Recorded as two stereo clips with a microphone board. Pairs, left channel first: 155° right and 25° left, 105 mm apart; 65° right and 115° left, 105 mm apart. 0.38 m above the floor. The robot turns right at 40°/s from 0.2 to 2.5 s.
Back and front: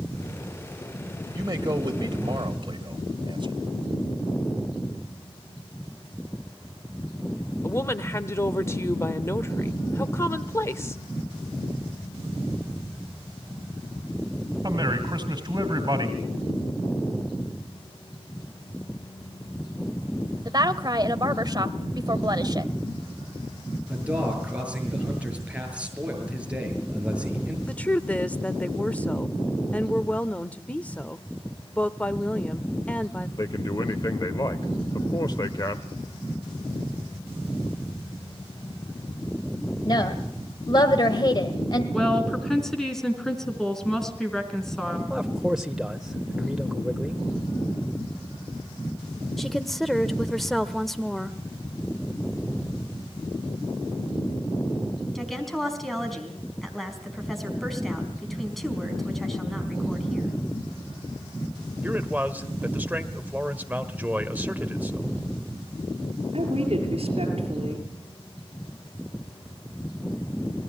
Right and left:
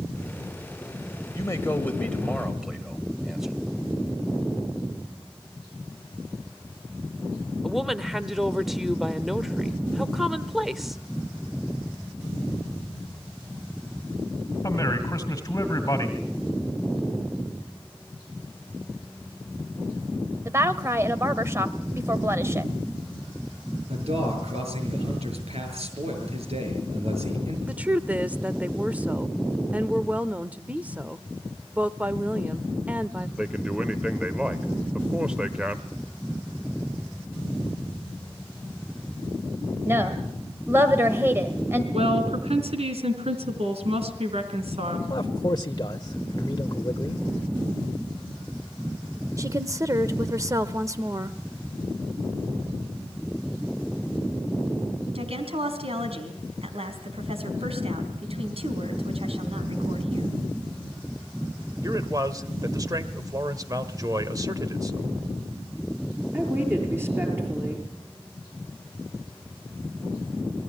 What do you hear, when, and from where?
1.3 s a man speaking: 20° right, 2 m; by 3.6 s 25° left, 2 m
7.6 s a woman speaking: 165° right, 1.1 m
14.6 s a man speaking: 15° right, 2.0 m
20.4 s a woman speaking: 55° left, 1.2 m
23.9 s a man speaking: 100° left, 7.5 m
27.7 s a woman speaking: 155° left, 0.8 m
33.4 s a man speaking: 175° right, 1.0 m
39.9 s a woman speaking: 170° left, 1.6 m
41.9 s a woman speaking: 115° left, 3.5 m
45.1 s a man speaking: 60° right, 1.0 m
49.4 s a woman speaking: 115° left, 0.9 m
55.1 s a woman speaking: 115° left, 4 m
61.8 s a man speaking: 85° left, 1.7 m
66.3 s a woman speaking: 45° left, 6.5 m